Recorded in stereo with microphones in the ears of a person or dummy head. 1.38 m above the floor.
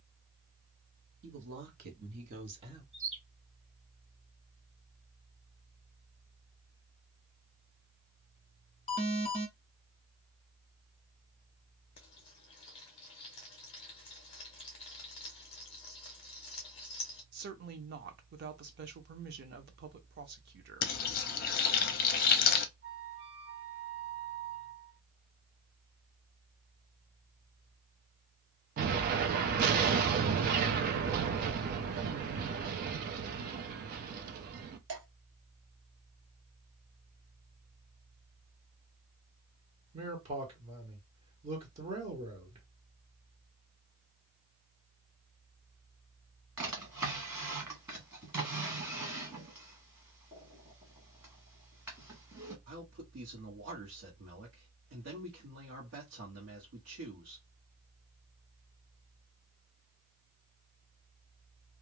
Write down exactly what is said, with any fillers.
He will lock it when he goes out. Certainly not without the special permission of the public prosecutor. Mere pocket money. Look at the railroad. I'll put these in the water, said Melek, and then we can lay our bets on them as we choose.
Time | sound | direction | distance
1.2 | a woman speaking | 65° right (ahead or behind) | 1.0 m
2.9 | a bird | 35° right (ahead or behind) | 1.6 m
8.9 | an alarm | 20° left (ahead or behind) | 1.1 m
12.0 | frying | 30° left (ahead or behind) | 0.6 m
17.3 | a woman speaking | 55° right (ahead or behind) | 0.6 m
20.8 | frying | 45° left (ahead or behind) | 0.6 m
22.8 | a flute | 45° right (ahead or behind) | 1.6 m
28.8 | an explosion | 55° right (ahead or behind) | 0.6 m
34.9 | dripping | 80° right | 1.0 m
39.9 | a man speaking | 40° right (ahead or behind) | 1.0 m
46.6 | a drawer | 15° right (ahead or behind) | 0.9 m
52.7 | a man speaking | 75° right (ahead or behind) | 1.1 m